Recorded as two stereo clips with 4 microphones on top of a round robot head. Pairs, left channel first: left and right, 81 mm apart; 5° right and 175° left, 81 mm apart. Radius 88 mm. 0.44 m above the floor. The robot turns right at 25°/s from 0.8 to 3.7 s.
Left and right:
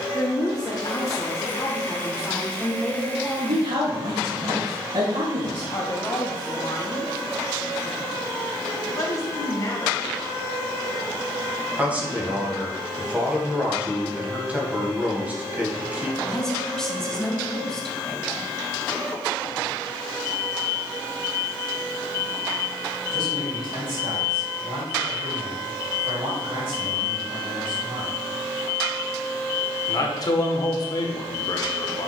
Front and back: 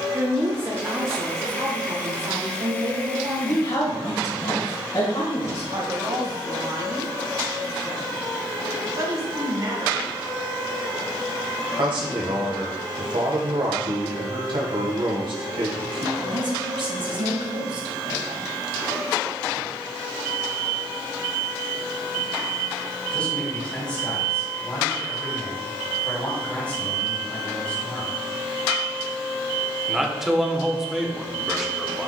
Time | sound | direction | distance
0.1 | a woman speaking | 120° left | 1.2 m
3.4 | a man speaking | 60° right | 4 m
5.7 | a woman speaking | 140° left | 2.5 m
11.8 | a man speaking | 160° right | 2.5 m
16.2 | a woman speaking | 175° left | 2.5 m
23.1 | a man speaking | 80° right | 4 m
29.9 | a man speaking | 95° left | 1.7 m